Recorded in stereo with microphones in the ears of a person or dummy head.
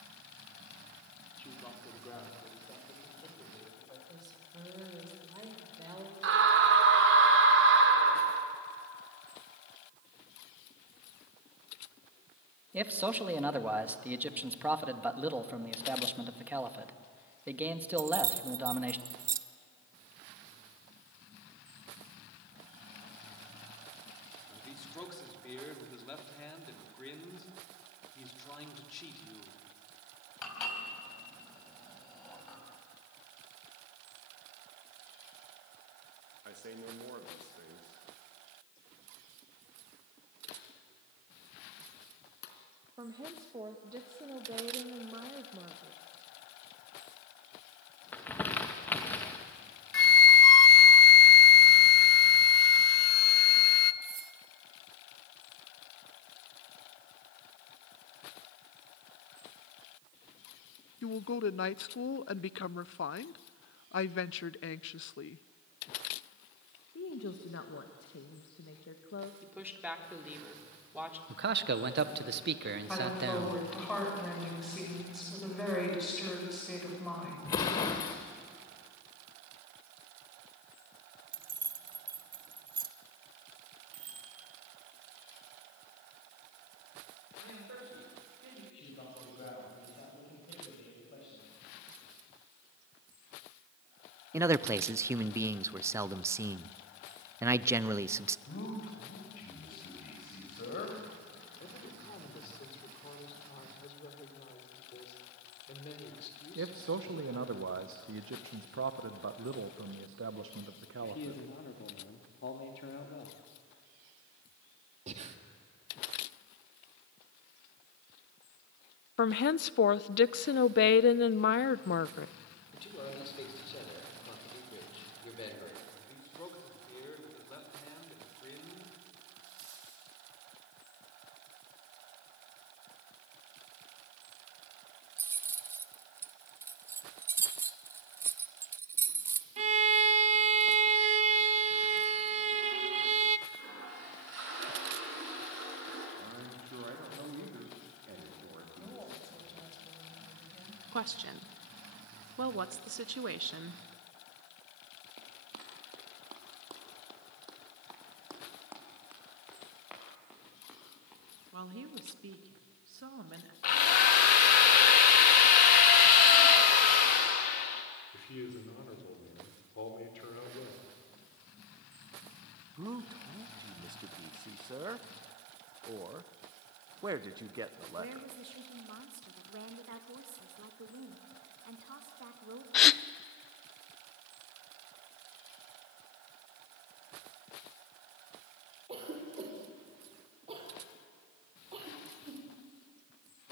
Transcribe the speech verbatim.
Shoot off to the ground. If socially and otherwise, the Egyptians profited but little from the establishment of the caliphate, they gained still less from the domination. He strokes his beard with his left hand and grins. He's trying to cheat you. I say no more of these things. From henceforth, Dixon obeyed and admired Margaret. You will go to night school and become refined? I ventured anxiously. The angels do not want tames to make their clothes. He pushed back the lever. Watched. Lukashka went up to the speaker and I sat down. I looked over heart-rending scenes with a very disturbed state of mind. In other places, human beings were seldom seen, and I generally subst- If socially and otherwise, the Egyptians profited but little from the establishment of the caliphate. He is an honorable man. All may turn out well. From henceforth, Dixon obeyed and admired Margaret. The two armies faced each other across the bridge. Your vanguard. He stroked his beard with his left hand and grinned. Question. Well, what's the situation? While he was speaking, Solomon... If he is an honorable man, all may turn out well. Who told you, Mister Busey, sir? Or, where did you get the letter? Where was the shrieking monster that ran without horses like the wind and tossed back rovers?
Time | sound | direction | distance
1.4 | a man speaking | 5° left (ahead or behind) | 4 m
4.1 | a woman speaking | 20° right (ahead or behind) | 4.5 m
6.2 | a scream | 70° right (ahead or behind) | 3.5 m
12.7 | a man speaking | 5° right (ahead or behind) | 2.0 m
18.0 | keys jangling | 15° right (ahead or behind) | 1.0 m
24.5 | a man speaking | 25° left (ahead or behind) | 3 m
30.4 | dishes clattering | 20° left (ahead or behind) | 6.5 m
36.5 | a man speaking | 60° right (ahead or behind) | 1.8 m
40.5 | a drawer | 70° left (ahead or behind) | 3.5 m
43.0 | a woman speaking | 15° right (ahead or behind) | 1.5 m
48.1 | crumpling | 5° left (ahead or behind) | 2 m
49.9 | a flute | 25° left (ahead or behind) | 0.8 m
54.0 | cutlery clinking | 65° right (ahead or behind) | 2.5 m
61.0 | a woman speaking | 80° left | 0.6 m
67.0 | a woman speaking | 80° left | 1.7 m
69.4 | a woman speaking | 5° left (ahead or behind) | 3.5 m
71.3 | a man speaking | 60° right (ahead or behind) | 1.3 m
72.9 | a woman speaking | centre (ahead or behind) | 8 m
77.4 | an explosion | 20° left (ahead or behind) | 2 m
81.3 | keys jangling | 25° right (ahead or behind) | 0.6 m
83.9 | a bicycle bell | 30° right (ahead or behind) | 8 m
87.4 | a man speaking | 75° right (ahead or behind) | 6 m
88.7 | a man speaking | 35° left (ahead or behind) | 7.5 m
94.3 | a man speaking | 10° right (ahead or behind) | 0.6 m
98.5 | a man speaking | 50° left (ahead or behind) | 6.5 m
101.6 | a woman speaking | 55° left (ahead or behind) | 4.5 m
106.5 | a man speaking | 75° right (ahead or behind) | 1.3 m
111.0 | a man speaking | 80° left | 2.5 m
115.1 | breathing | 35° right (ahead or behind) | 2 m
119.2 | a woman speaking | 70° left (ahead or behind) | 0.7 m
122.7 | a man speaking | 45° left (ahead or behind) | 4.5 m
125.9 | a man speaking | 15° left (ahead or behind) | 4.5 m
129.4 | a rattle | 75° right (ahead or behind) | 4.5 m
135.2 | keys jangling | 5° right (ahead or behind) | 0.8 m
139.6 | a violin | 35° right (ahead or behind) | 1.0 m
143.5 | a toilet flushing | 85° right | 10 m
146.2 | a man speaking | 55° right (ahead or behind) | 3 m
148.8 | a woman speaking | 25° left (ahead or behind) | 7.5 m
150.9 | a woman speaking | 80° right | 1.0 m
155.2 | running footsteps | 60° right (ahead or behind) | 3 m
161.5 | a woman speaking | 75° right (ahead or behind) | 1.9 m
163.6 | a drill | 50° left (ahead or behind) | 2.5 m
168.1 | a man speaking | 65° left (ahead or behind) | 4 m
172.8 | a man speaking | 30° right (ahead or behind) | 0.9 m
177.9 | a woman speaking | 75° right (ahead or behind) | 2 m
182.7 | a gasp | 15° left (ahead or behind) | 0.7 m
188.9 | a cough | 30° right (ahead or behind) | 4.5 m